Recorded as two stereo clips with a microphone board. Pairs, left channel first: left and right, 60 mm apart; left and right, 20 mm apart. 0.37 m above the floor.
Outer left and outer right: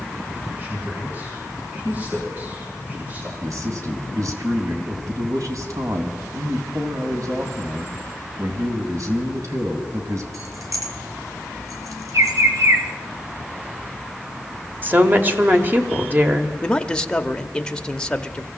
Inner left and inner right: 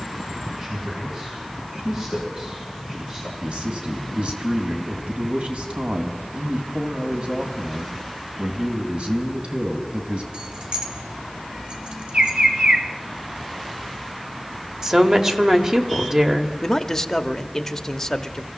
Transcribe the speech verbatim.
She thinks, she sips, she sucks. The assistant is dreaming of the delicious time only four hours off now, when he will resume the tale of his... So much for my pupil, dear. We might discover an interesting subject of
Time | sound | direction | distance
0.6 | a man speaking | 35° right (ahead or behind) | 3 m
3.4 | a man speaking | 65° right (ahead or behind) | 2 m
10.3 | keys jangling | 60° right (ahead or behind) | 2 m
12.1 | a bird | 55° right (ahead or behind) | 2 m
14.8 | a woman speaking | 35° right (ahead or behind) | 1.3 m
16.6 | a man speaking | 10° left (ahead or behind) | 0.8 m